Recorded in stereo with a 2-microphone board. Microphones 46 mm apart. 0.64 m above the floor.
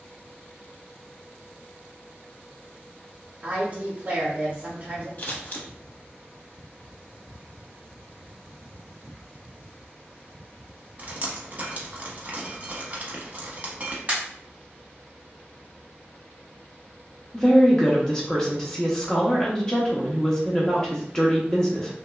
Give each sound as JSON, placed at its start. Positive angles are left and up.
{"t": 3.4, "sound": "a woman speaking", "side_deg": -30, "distance_m": 1.6}
{"t": 5.2, "sound": "scissors", "side_deg": 40, "distance_m": 0.5}
{"t": 11.0, "sound": "dripping", "side_deg": -40, "distance_m": 0.7}
{"t": 14.1, "sound": "a pop", "side_deg": -35, "distance_m": 1.3}
{"t": 17.3, "sound": "a woman speaking", "side_deg": 15, "distance_m": 0.6}